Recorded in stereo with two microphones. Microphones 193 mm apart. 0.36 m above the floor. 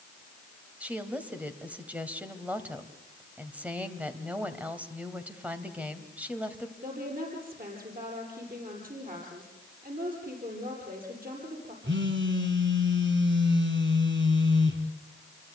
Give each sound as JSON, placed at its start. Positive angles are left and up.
{"t": 0.8, "sound": "a woman speaking", "side_deg": -5, "distance_m": 2.0}
{"t": 6.8, "sound": "a woman speaking", "side_deg": -50, "distance_m": 8.0}
{"t": 11.8, "sound": "a phone buzzing", "side_deg": -75, "distance_m": 2.5}